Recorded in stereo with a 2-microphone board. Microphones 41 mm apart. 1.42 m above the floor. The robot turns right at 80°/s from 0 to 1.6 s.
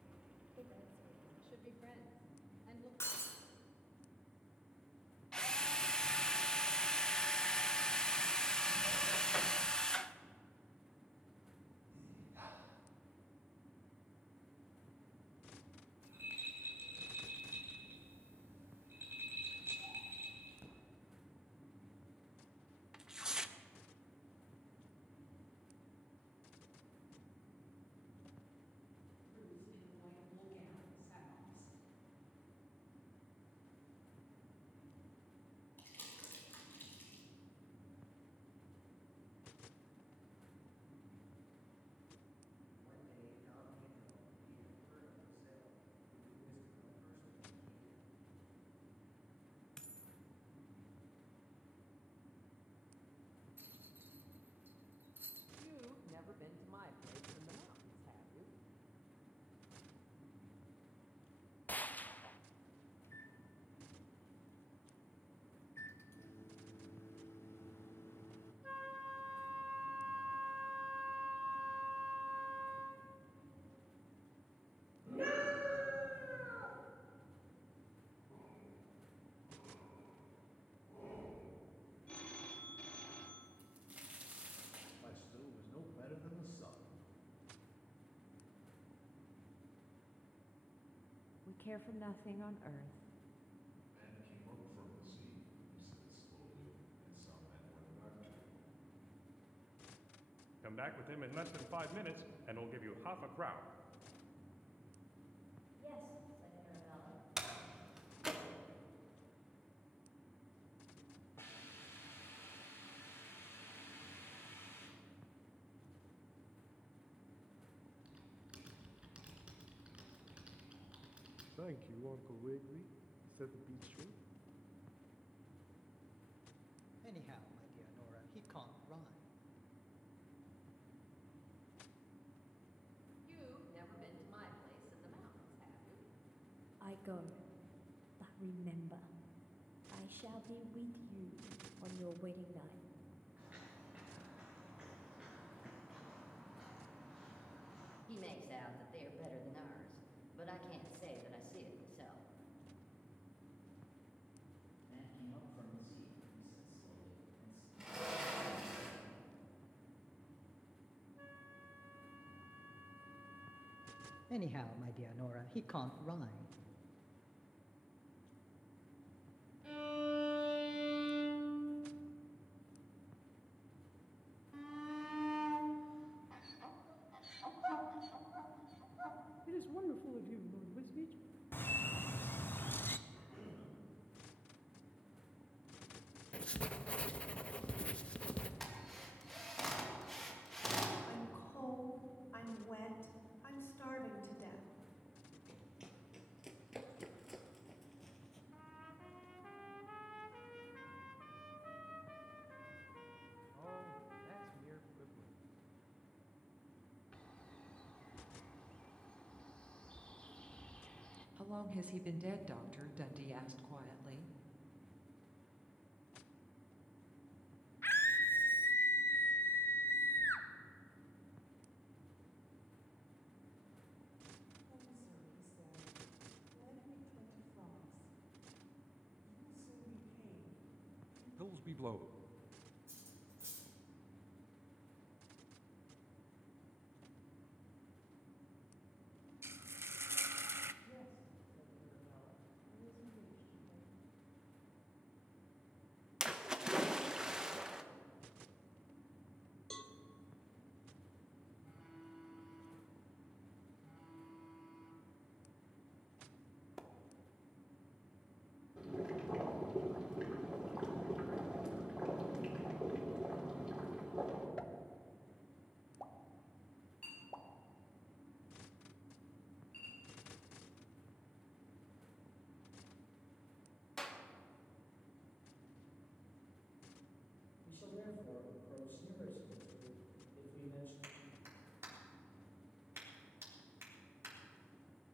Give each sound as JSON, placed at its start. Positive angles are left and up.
{"t": 0.6, "sound": "a woman speaking", "azimuth_deg": -100, "distance_m": 2.5}
{"t": 3.0, "sound": "breaking glass", "side_deg": 75, "distance_m": 4.0}
{"t": 5.3, "sound": "a drill", "side_deg": 15, "distance_m": 0.5}
{"t": 11.9, "sound": "breathing", "side_deg": -60, "distance_m": 1.0}
{"t": 16.0, "sound": "a rattle", "side_deg": -60, "distance_m": 3.5}
{"t": 22.9, "sound": "tearing paper", "side_deg": -15, "distance_m": 0.7}
{"t": 29.3, "sound": "a woman speaking", "side_deg": 40, "distance_m": 8.5}
{"t": 35.8, "sound": "crumpling", "side_deg": 50, "distance_m": 4.0}
{"t": 42.8, "sound": "a man speaking", "side_deg": -45, "distance_m": 8.0}
{"t": 49.8, "sound": "a dropped coin", "side_deg": 15, "distance_m": 0.9}
{"t": 53.6, "sound": "a rattle", "side_deg": -50, "distance_m": 0.8}
{"t": 55.6, "sound": "a woman speaking", "side_deg": -65, "distance_m": 0.6}
{"t": 61.7, "sound": "a gunshot", "side_deg": 40, "distance_m": 0.5}
{"t": 63.0, "sound": "a microwave", "side_deg": 70, "distance_m": 0.7}
{"t": 68.6, "sound": "a flute", "side_deg": -25, "distance_m": 3.0}
{"t": 75.0, "sound": "a scream", "side_deg": -45, "distance_m": 7.5}
{"t": 78.3, "sound": "breathing", "side_deg": 55, "distance_m": 8.5}
{"t": 82.1, "sound": "a phone ringing", "side_deg": 25, "distance_m": 1.3}
{"t": 83.6, "sound": "a crack", "side_deg": -35, "distance_m": 4.0}
{"t": 85.0, "sound": "a man speaking", "side_deg": 55, "distance_m": 1.3}
{"t": 91.5, "sound": "a woman speaking", "side_deg": 50, "distance_m": 0.5}
{"t": 93.9, "sound": "a man speaking", "side_deg": -40, "distance_m": 6.0}
{"t": 100.6, "sound": "a man speaking", "side_deg": -50, "distance_m": 1.0}
{"t": 105.8, "sound": "a woman speaking", "side_deg": -60, "distance_m": 6.0}
{"t": 107.4, "sound": "a door slam", "side_deg": -15, "distance_m": 1.8}
{"t": 111.4, "sound": "a hiss", "side_deg": 70, "distance_m": 3.0}
{"t": 118.0, "sound": "typing on a keyboard", "side_deg": -25, "distance_m": 2.5}
{"t": 121.6, "sound": "a man speaking", "side_deg": -30, "distance_m": 0.6}
{"t": 127.0, "sound": "a man speaking", "side_deg": -5, "distance_m": 1.0}
{"t": 133.2, "sound": "a woman speaking", "side_deg": -30, "distance_m": 3.5}
{"t": 136.8, "sound": "a woman speaking", "side_deg": -50, "distance_m": 1.1}
{"t": 143.4, "sound": "footsteps", "side_deg": -35, "distance_m": 5.5}
{"t": 148.1, "sound": "a woman speaking", "side_deg": 25, "distance_m": 2.0}
{"t": 154.9, "sound": "a man speaking", "side_deg": 60, "distance_m": 3.0}
{"t": 157.7, "sound": "a sliding door", "side_deg": -15, "distance_m": 4.5}
{"t": 161.2, "sound": "a flute", "side_deg": -60, "distance_m": 1.3}
{"t": 164.3, "sound": "a man speaking", "side_deg": 20, "distance_m": 0.5}
{"t": 169.6, "sound": "a violin", "side_deg": -20, "distance_m": 3.5}
{"t": 174.5, "sound": "a shout", "side_deg": -15, "distance_m": 2.0}
{"t": 179.5, "sound": "a man speaking", "side_deg": 40, "distance_m": 0.8}
{"t": 181.5, "sound": "a bird", "side_deg": 55, "distance_m": 0.6}
{"t": 183.1, "sound": "a cough", "side_deg": 15, "distance_m": 4.0}
{"t": 186.3, "sound": "writing", "side_deg": 25, "distance_m": 0.8}
{"t": 188.6, "sound": "a drill", "side_deg": 5, "distance_m": 2.5}
{"t": 191.1, "sound": "a woman speaking", "side_deg": 65, "distance_m": 3.5}
{"t": 195.5, "sound": "running footsteps", "side_deg": -15, "distance_m": 1.8}
{"t": 198.5, "sound": "a trumpet", "side_deg": -10, "distance_m": 1.4}
{"t": 203.5, "sound": "a man speaking", "side_deg": -5, "distance_m": 0.7}
{"t": 207.1, "sound": "a bird", "side_deg": 20, "distance_m": 1.1}
{"t": 211.4, "sound": "a woman speaking", "side_deg": -30, "distance_m": 1.2}
{"t": 217.8, "sound": "a scream", "side_deg": 65, "distance_m": 0.9}
{"t": 224.7, "sound": "a woman speaking", "side_deg": -85, "distance_m": 5.5}
{"t": 231.4, "sound": "a man speaking", "side_deg": -55, "distance_m": 0.6}
{"t": 232.9, "sound": "cutlery clinking", "side_deg": -75, "distance_m": 5.5}
{"t": 239.4, "sound": "frying", "side_deg": -70, "distance_m": 0.5}
{"t": 240.8, "sound": "a woman speaking", "side_deg": 70, "distance_m": 1.8}
{"t": 246.2, "sound": "a splash", "side_deg": -15, "distance_m": 1.0}
{"t": 249.7, "sound": "a cowbell", "side_deg": 10, "distance_m": 1.0}
{"t": 251.6, "sound": "a phone buzzing", "side_deg": -10, "distance_m": 2.5}
{"t": 256.8, "sound": "a splash", "side_deg": 0, "distance_m": 1.0}
{"t": 258.8, "sound": "boiling", "side_deg": -25, "distance_m": 3.0}
{"t": 264.6, "sound": "a pop", "side_deg": 25, "distance_m": 1.0}
{"t": 267.0, "sound": "a clink", "side_deg": 30, "distance_m": 7.5}
{"t": 274.0, "sound": "a clap", "side_deg": 10, "distance_m": 1.6}
{"t": 277.6, "sound": "a man speaking", "side_deg": 45, "distance_m": 5.0}
{"t": 281.0, "sound": "a clap", "side_deg": -70, "distance_m": 4.0}